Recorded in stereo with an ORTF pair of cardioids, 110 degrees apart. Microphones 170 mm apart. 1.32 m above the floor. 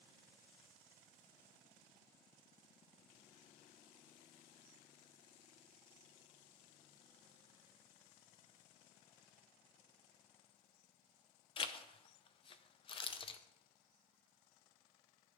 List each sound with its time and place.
11.6 s a zipper: 30° left, 0.6 m